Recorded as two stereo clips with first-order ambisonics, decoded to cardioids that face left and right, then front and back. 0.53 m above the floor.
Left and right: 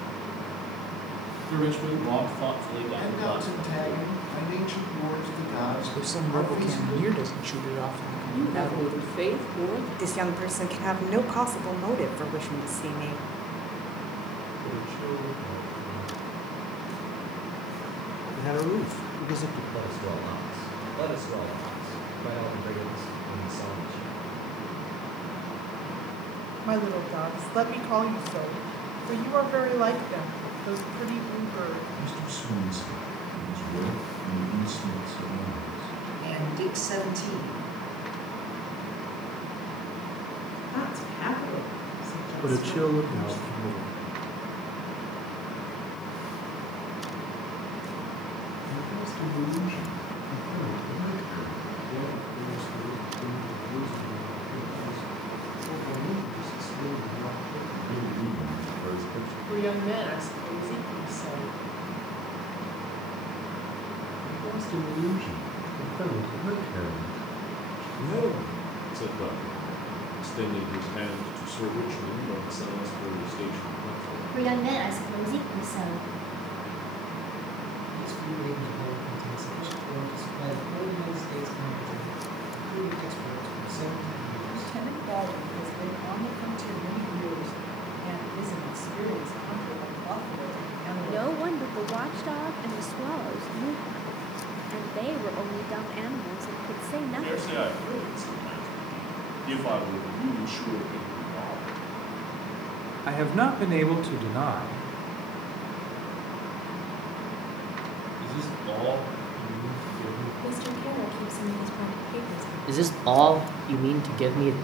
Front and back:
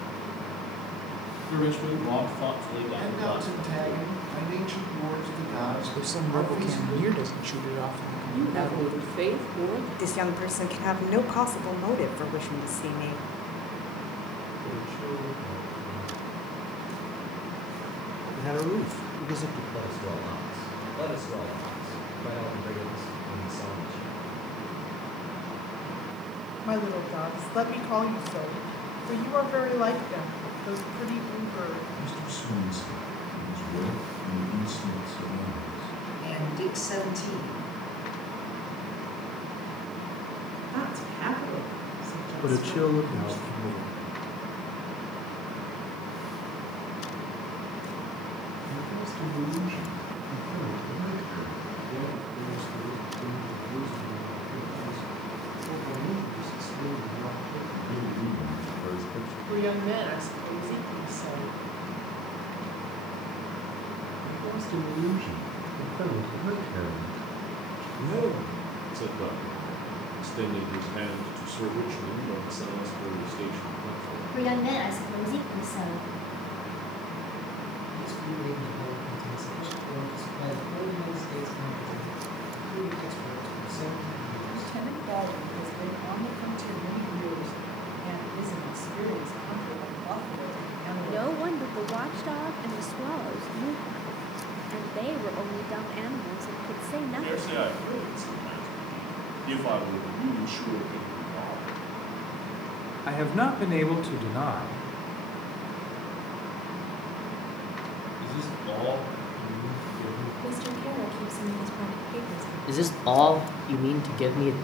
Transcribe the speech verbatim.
For Richmond, walk thoughtfully down the block. Tagging, by nature towards the gods. If some rebel cannoneer doesn't shoot it off, you have neither faith or... This young person can have no possible motive for wishing to see me. We had a roof. Because if you let us dwell on us, let us dwell on us, by all the brigands and the salvage. My little doves, let me call you so, for you are very like them, those pretty blue birds. Mister Swansea, his work, and Smith's around. And Dick seventeen. That's capital. But a chill look now is familiar. For a young man, I suppose, equally so. Lost an illusion. The fellow looked at him. No, said Buck, extending his hand to Sir Richmond on the Salisbury station platform. For a young man, I suppose, equally so. This free range development contains sufficient room to supply the whole United States competent, including experts from seventeen years. Lieutenant Baldwin has been on the frontier many years and is an experienced hunter of buffalo and no one but the watchdog and the swallows knew him, and they were only dumb animals and could say nothing. I dare say I've heard it sometimes. If I were really sure of it all. I have not been able to deny. Is this all you mean to give me? Mister Carroll keeps some of his private papers. Is this all you mean to give me?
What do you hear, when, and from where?
1.5 s a man speaking: 40° right, 5 m; by 4.0 s 75° right, 1.9 m
3.0 s a man speaking: 110° left, 4 m
6.0 s a woman speaking: 150° right, 1.2 m
8.3 s a woman speaking: 160° right, 1.3 m
10.0 s a woman speaking: 20° right, 1.1 m
14.6 s a man speaking: 105° right, 2.5 m
18.4 s a man speaking: 80° left, 1.2 m
19.7 s a man speaking: 80° right, 2.0 m
26.6 s a woman speaking: 55° right, 1.8 m
32.0 s a man speaking: 60° right, 7 m
36.2 s a man speaking: 65° right, 4 m
40.7 s a woman speaking: 140° left, 4.5 m
42.4 s a man speaking: 10° right, 1.5 m
48.7 s a man speaking: 115° left, 6 m
51.9 s a man speaking: 155° left, 4.5 m
57.7 s a man speaking: 40° right, 2.5 m
59.5 s a woman speaking: 175° left, 2.5 m
64.2 s a man speaking: 170° right, 1.6 m
68.0 s a man speaking: 145° left, 1.7 m
74.3 s a woman speaking: 45° right, 4.5 m
77.9 s a man speaking: 75° right, 7 m
84.5 s a woman speaking: 145° right, 3 m
91.0 s a woman speaking: 135° right, 0.6 m
97.1 s a man speaking: 160° right, 3 m
103.1 s a man speaking: 70° right, 1.3 m
108.2 s a man speaking: 35° right, 6 m
110.4 s a woman speaking: 100° left, 2 m
112.7 s a man speaking: 50° right, 0.9 m